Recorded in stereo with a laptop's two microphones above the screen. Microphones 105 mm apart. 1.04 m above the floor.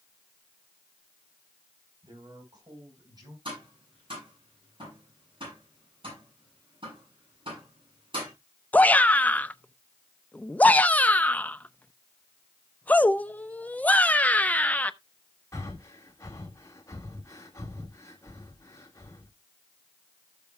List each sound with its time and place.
2.0 s a man speaking: 40° right (ahead or behind), 4 m
3.5 s tapping: 55° right (ahead or behind), 8 m
8.7 s a shout: 15° left (ahead or behind), 0.7 m
15.5 s breathing: 30° left (ahead or behind), 1.8 m